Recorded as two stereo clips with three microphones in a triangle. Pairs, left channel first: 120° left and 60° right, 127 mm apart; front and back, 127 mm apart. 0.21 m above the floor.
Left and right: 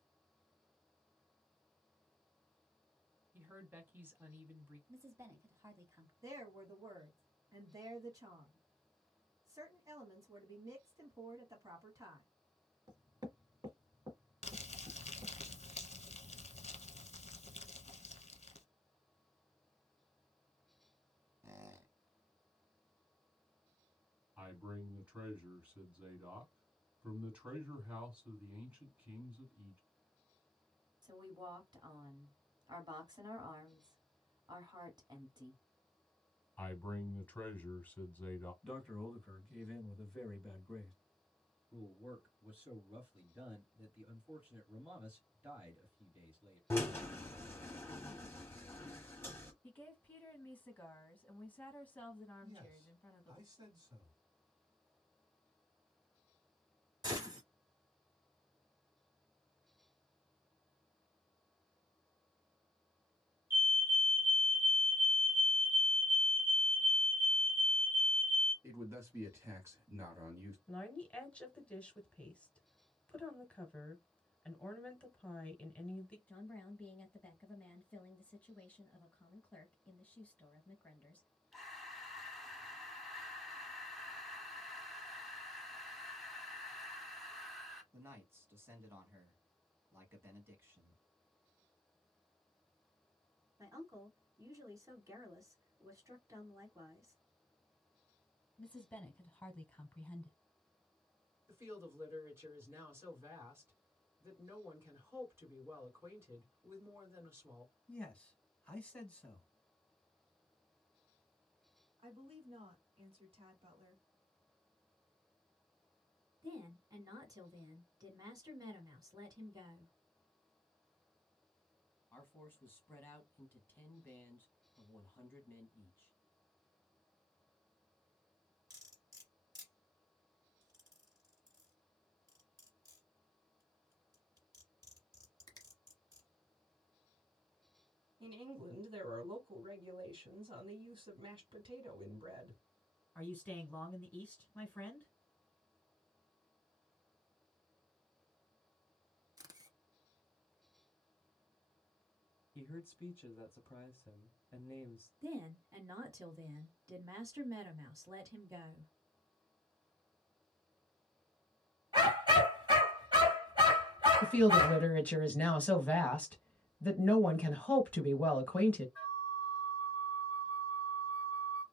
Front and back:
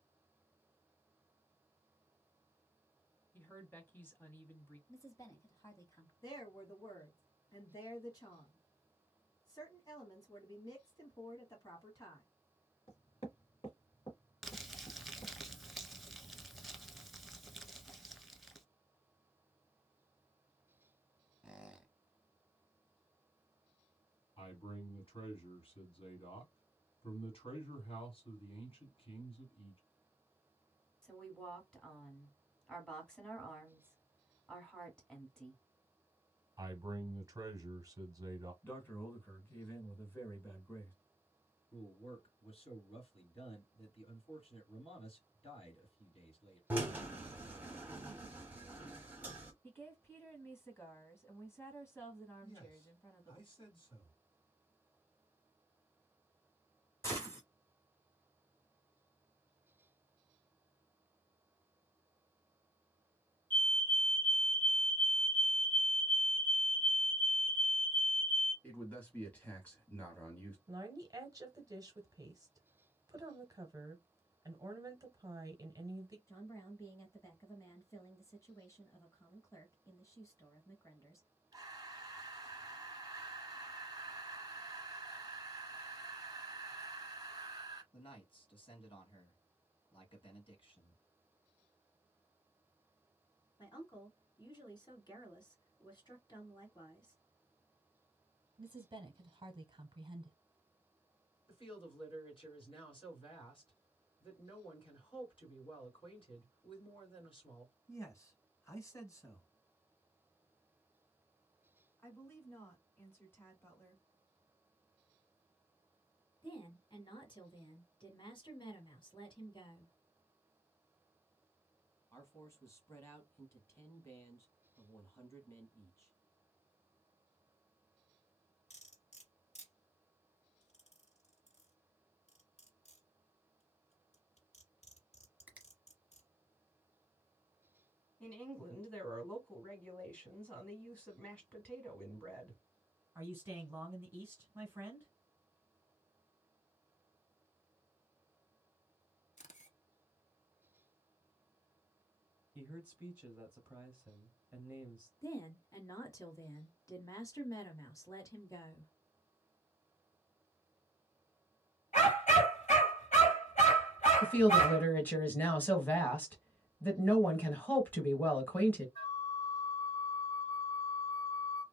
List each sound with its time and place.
3.3 s a woman speaking: 30° right, 1.0 m
4.9 s a woman speaking: 20° right, 1.0 m
6.2 s a woman speaking: 25° right, 1.1 m
12.9 s knocking: 15° right, 1.7 m
14.4 s crumpling: 90° left, 0.6 m
21.4 s a squeak: 105° right, 0.6 m
24.4 s a man speaking: 10° left, 2 m
31.0 s a woman speaking: 80° right, 1.5 m
36.6 s a man speaking: straight behind, 1.1 m
38.6 s a man speaking: 40° left, 1.3 m
41.7 s a man speaking: 10° left, 2 m
46.7 s a drill: 135° left, 1.0 m
49.6 s a woman speaking: 55° left, 1.5 m
52.4 s a man speaking: 15° right, 2 m
57.0 s a gunshot: 50° right, 1.8 m
63.5 s a fire alarm: 55° right, 2.0 m
68.6 s a man speaking: 50° right, 1.1 m
70.7 s a woman speaking: 170° right, 1.2 m
76.3 s a woman speaking: 50° left, 1.2 m
81.5 s breathing: 155° right, 0.7 m
87.9 s a man speaking: 5° left, 1.3 m
93.6 s a woman speaking: 15° right, 1.8 m
98.6 s a woman speaking: 170° right, 1.1 m
101.5 s a woman speaking: straight ahead, 2 m
107.9 s a man speaking: 45° left, 1.2 m
112.0 s a woman speaking: 65° right, 1.4 m
116.4 s a woman speaking: 20° right, 1.8 m
122.1 s a man speaking: 55° left, 1.3 m
128.7 s cutlery clinking: 5° right, 1.6 m
135.5 s a finger snap: 110° left, 0.9 m
138.2 s a woman speaking: 75° right, 1.8 m
143.2 s a man speaking: 170° left, 1.6 m
149.4 s a camera shutter: straight ahead, 0.7 m
152.6 s a man speaking: 130° left, 0.9 m
155.2 s a woman speaking: 30° right, 1.3 m
161.9 s a dog barking: 10° right, 1.8 m
164.2 s a woman speaking: 55° left, 1.1 m
168.9 s a flute: 45° left, 1.5 m